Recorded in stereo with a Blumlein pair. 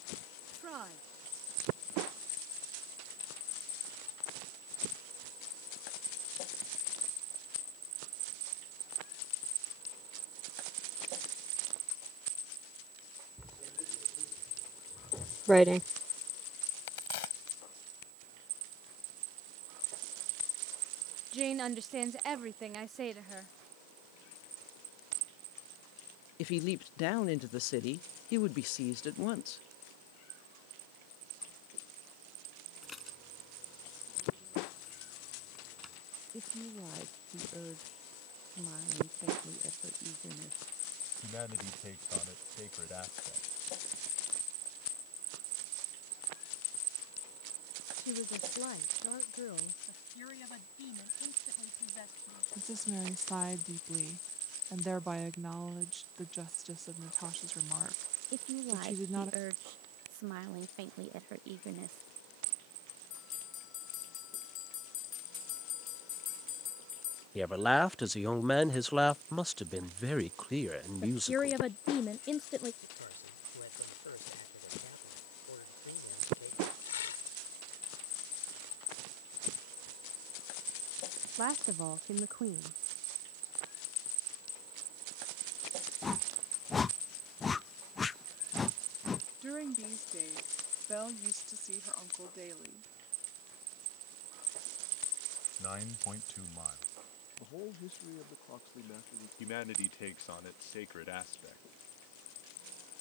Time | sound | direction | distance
0.5 | a woman speaking | 25° right | ?
13.4 | writing | straight ahead | ?
16.9 | a crack | 50° left | ?
21.3 | a woman speaking | 20° right | ?
26.4 | a woman speaking | 45° left | ?
32.8 | dishes clattering | 20° left | ?
36.3 | a woman speaking | 5° left | ?
41.2 | a man speaking | 20° left | ?
48.0 | a woman speaking | 60° left | ?
49.9 | a woman speaking | 50° left | ?
52.5 | a woman speaking | 5° right | ?
58.3 | a woman speaking | 50° right | ?
63.1 | a bell | 35° left | ?
67.3 | a man speaking | 5° left | ?
71.0 | a woman speaking | 25° left | ?
72.8 | a man speaking | 70° left | ?
76.8 | tearing paper | 60° left | ?
81.4 | a woman speaking | 55° right | ?
86.0 | a whoosh | 20° left | ?
89.4 | a woman speaking | 15° right | ?
95.6 | a man speaking | 25° left | ?
97.4 | a man speaking | 45° left | ?
99.4 | a man speaking | 50° left | ?